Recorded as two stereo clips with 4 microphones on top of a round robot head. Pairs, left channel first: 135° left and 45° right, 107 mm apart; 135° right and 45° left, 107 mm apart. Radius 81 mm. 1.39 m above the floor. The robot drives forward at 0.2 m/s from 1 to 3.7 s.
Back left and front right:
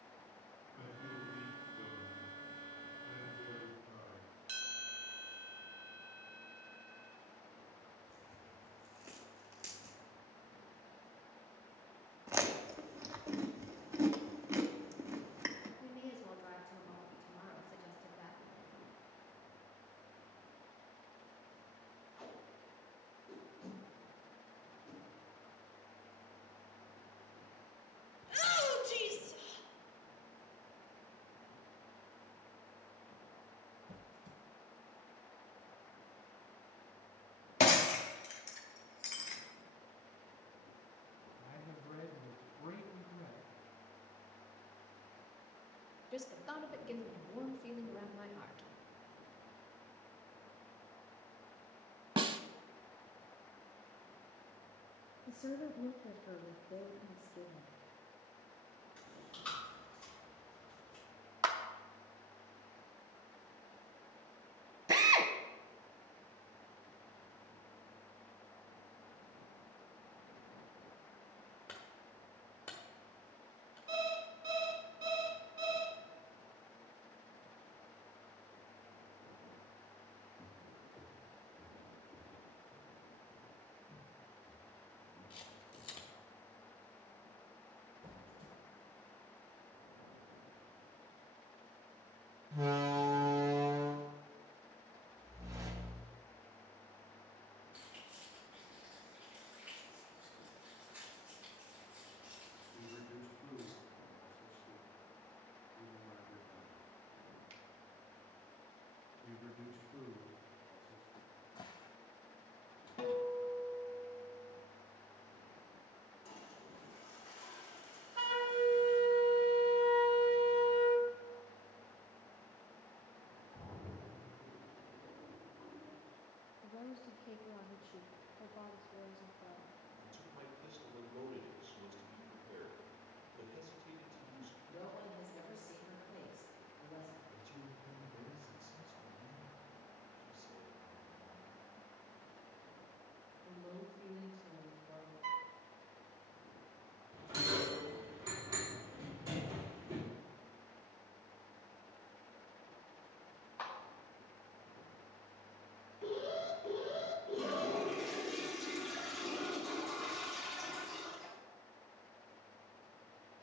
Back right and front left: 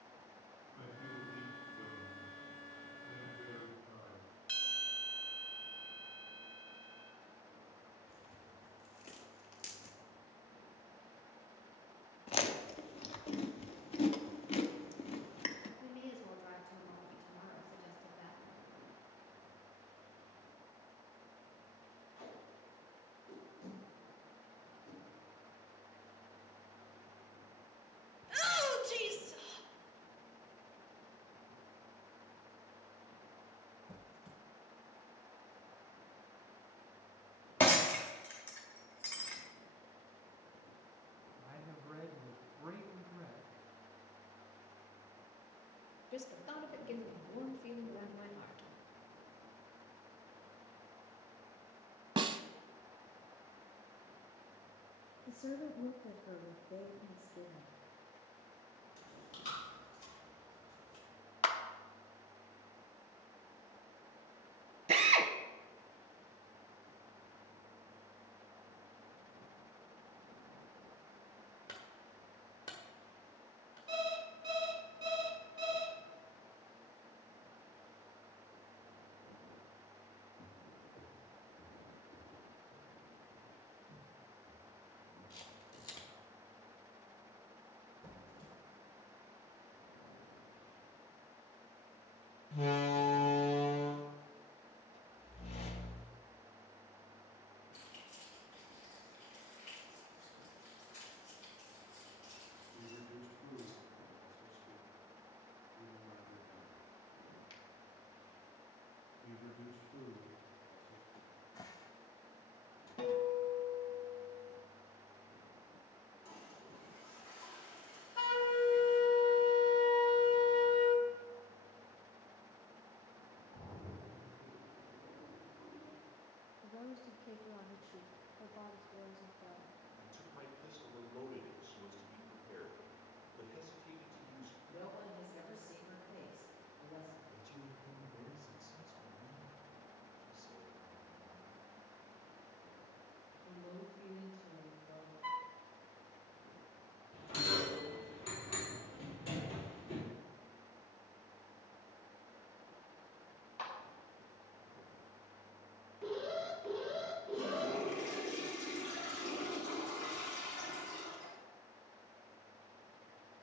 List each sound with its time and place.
0.8 s a man speaking: 175° right, 3.5 m
4.5 s a bell: 55° right, 1.4 m
8.1 s tearing paper: 105° right, 1.3 m
12.3 s chewing: 110° right, 0.8 m
15.8 s a woman speaking: 155° right, 1.3 m
22.2 s tape being pulled: 140° right, 3 m
28.2 s a shout: 130° left, 1.2 m
33.9 s a squeak: 40° right, 0.9 m
37.6 s breaking glass: 155° left, 1.2 m
41.4 s a man speaking: 120° left, 1.1 m
46.1 s a woman speaking: 135° right, 1.5 m
52.2 s a snare drum: straight ahead, 0.5 m
55.3 s a woman speaking: 175° right, 0.6 m
59.0 s chewing: 145° right, 5 m
61.4 s a clap: 100° right, 0.6 m
64.9 s a drill: 10° left, 0.5 m
71.7 s a clunk: 165° right, 1.1 m
73.9 s an alarm clock: 5° right, 0.9 m
80.4 s footsteps: 130° right, 1.8 m
85.3 s a camera shutter: 175° left, 0.8 m
88.0 s a squeak: 85° right, 3.5 m
92.5 s a door slam: 105° right, 0.6 m
97.7 s keys jangling: 120° right, 3.5 m
102.7 s a man speaking: 155° right, 2.5 m
107.5 s a finger snap: 85° right, 1.3 m
109.2 s a man speaking: 130° right, 1.3 m
111.1 s a cupboard door: 175° left, 0.7 m
113.0 s a guitar: 175° left, 1.3 m
116.2 s a toilet flushing: 175° left, 3 m
118.2 s a flute: 85° right, 0.8 m
123.5 s a splash: 170° right, 6 m
126.6 s a woman speaking: 170° left, 0.7 m
130.0 s a man speaking: 65° right, 2 m
134.6 s a woman speaking: straight behind, 2.5 m
137.3 s a man speaking: 75° right, 2 m
143.4 s a woman speaking: 110° right, 1.6 m
145.2 s a flute: 30° right, 0.6 m
147.1 s a bell: 100° right, 4 m
153.6 s a clap: 155° right, 2 m
156.0 s an alarm: 135° left, 2.5 m
157.3 s a toilet flushing: 135° right, 2.5 m